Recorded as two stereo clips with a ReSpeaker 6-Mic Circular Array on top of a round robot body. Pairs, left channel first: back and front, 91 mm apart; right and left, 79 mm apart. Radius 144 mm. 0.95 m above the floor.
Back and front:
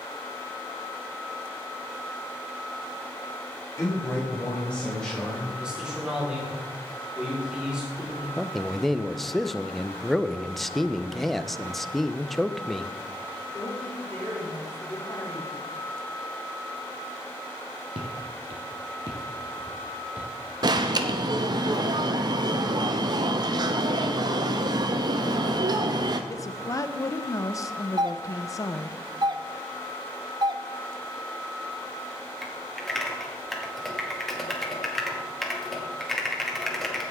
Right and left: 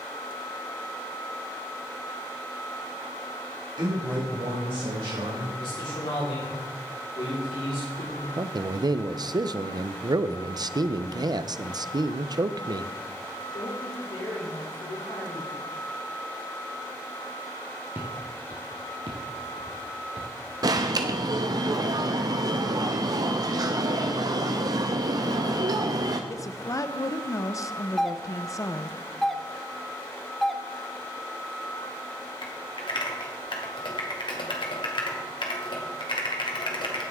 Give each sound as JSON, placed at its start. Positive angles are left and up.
{"t": 3.8, "sound": "a man speaking", "azimuth_deg": 125, "distance_m": 2.5}
{"t": 5.6, "sound": "a man speaking", "azimuth_deg": -80, "distance_m": 4.0}
{"t": 8.4, "sound": "a man speaking", "azimuth_deg": 95, "distance_m": 0.7}
{"t": 13.5, "sound": "a woman speaking", "azimuth_deg": -110, "distance_m": 3.0}
{"t": 17.9, "sound": "footsteps", "azimuth_deg": 30, "distance_m": 2.5}
{"t": 20.6, "sound": "an alarm", "azimuth_deg": 45, "distance_m": 0.5}
{"t": 26.3, "sound": "a woman speaking", "azimuth_deg": -130, "distance_m": 0.9}
{"t": 28.0, "sound": "a doorbell", "azimuth_deg": 0, "distance_m": 0.8}
{"t": 32.4, "sound": "typing on a keyboard", "azimuth_deg": -95, "distance_m": 2.0}